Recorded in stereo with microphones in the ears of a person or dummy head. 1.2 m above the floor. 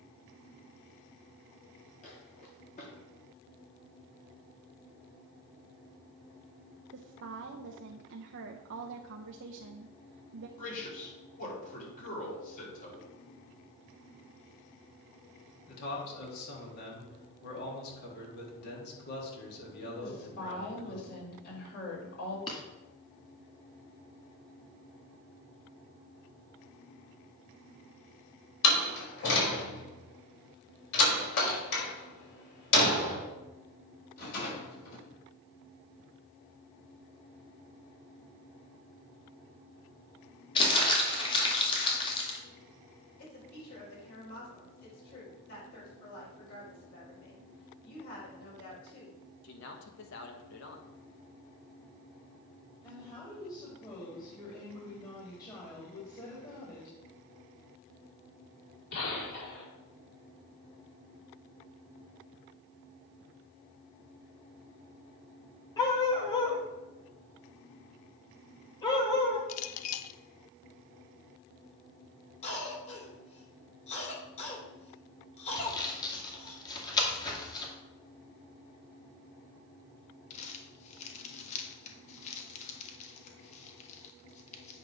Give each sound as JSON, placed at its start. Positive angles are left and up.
{"t": 2.0, "sound": "footsteps", "side_deg": 40, "distance_m": 3.0}
{"t": 6.9, "sound": "a woman speaking", "side_deg": -65, "distance_m": 0.8}
{"t": 10.6, "sound": "a man speaking", "side_deg": 50, "distance_m": 3.0}
{"t": 15.7, "sound": "a man speaking", "side_deg": 60, "distance_m": 3.0}
{"t": 20.0, "sound": "a woman speaking", "side_deg": 55, "distance_m": 3.5}
{"t": 22.5, "sound": "breaking glass", "side_deg": 30, "distance_m": 2.0}
{"t": 28.6, "sound": "a door slam", "side_deg": 70, "distance_m": 4.0}
{"t": 34.2, "sound": "a rattle", "side_deg": 55, "distance_m": 4.5}
{"t": 40.5, "sound": "crumpling", "side_deg": 30, "distance_m": 2.0}
{"t": 43.2, "sound": "a woman speaking", "side_deg": 55, "distance_m": 4.0}
{"t": 49.4, "sound": "a man speaking", "side_deg": 65, "distance_m": 1.2}
{"t": 52.8, "sound": "a woman speaking", "side_deg": 20, "distance_m": 2.5}
{"t": 58.9, "sound": "a gunshot", "side_deg": 60, "distance_m": 4.0}
{"t": 65.8, "sound": "a dog barking", "side_deg": 20, "distance_m": 1.2}
{"t": 69.5, "sound": "a clink", "side_deg": 45, "distance_m": 0.5}
{"t": 72.4, "sound": "a cough", "side_deg": 40, "distance_m": 3.0}
{"t": 75.5, "sound": "sawing", "side_deg": 25, "distance_m": 1.8}
{"t": 80.3, "sound": "crumpling", "side_deg": 40, "distance_m": 1.3}